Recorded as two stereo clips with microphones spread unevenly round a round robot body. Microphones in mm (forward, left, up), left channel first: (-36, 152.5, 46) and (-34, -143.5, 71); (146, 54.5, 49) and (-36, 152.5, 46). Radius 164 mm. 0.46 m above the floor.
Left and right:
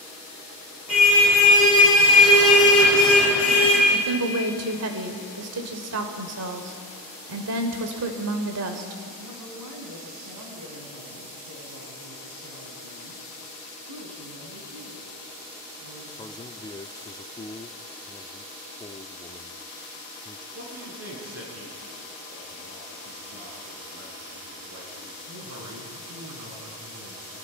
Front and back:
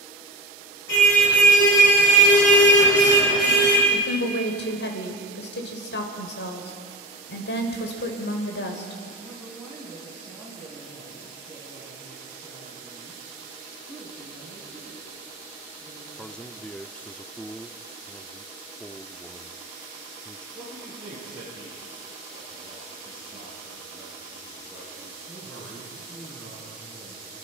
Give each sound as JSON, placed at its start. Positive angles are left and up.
{"t": 0.9, "sound": "a car horn", "azimuth_deg": -5, "distance_m": 9.5}
{"t": 3.9, "sound": "a woman speaking", "azimuth_deg": -55, "distance_m": 2.0}
{"t": 9.2, "sound": "a woman speaking", "azimuth_deg": -110, "distance_m": 5.0}
{"t": 16.1, "sound": "a man speaking", "azimuth_deg": 50, "distance_m": 0.7}
{"t": 20.6, "sound": "a man speaking", "azimuth_deg": -130, "distance_m": 7.5}
{"t": 25.3, "sound": "a man speaking", "azimuth_deg": -115, "distance_m": 5.0}